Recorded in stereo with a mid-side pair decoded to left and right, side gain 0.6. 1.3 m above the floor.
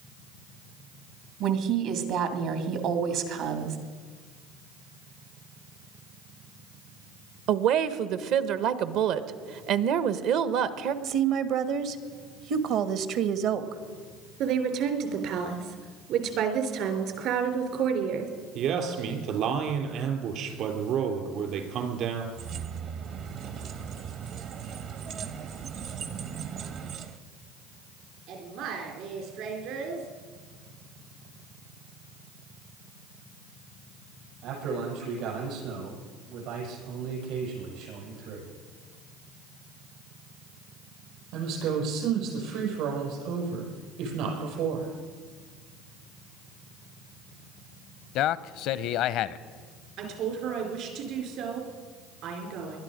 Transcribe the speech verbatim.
When he is that near, he always comes. Away flew the fiddler like a bullet, and there was ill luck. See, my brothers, you call this tree his oak. So they returned to the palace, which by this time was crowded with courtiers. He asked me to lie in ambush by the road where they come down. Admire me, strangers. After lunch, we got on snow, with ice only occasionally showing through. I must go as soon as the free-for-all is over, if not before. Doc, said he, I had it. I told her I wished to do so. I am going.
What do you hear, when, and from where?
1.4 s a woman speaking: 70° right, 2.5 m
7.5 s a woman speaking: 65° right, 1.1 m
11.0 s a woman speaking: 65° right, 1.5 m
14.4 s a woman speaking: 65° right, 3.5 m
18.6 s a man speaking: 60° right, 3 m
22.4 s keys jangling: 55° right, 1.2 m
28.3 s a woman speaking: 65° right, 3.5 m
34.4 s a man speaking: 70° right, 8.5 m
41.3 s a woman speaking: 65° right, 6 m
48.1 s a man speaking: 65° left, 0.7 m
50.0 s a woman speaking: 70° right, 4.5 m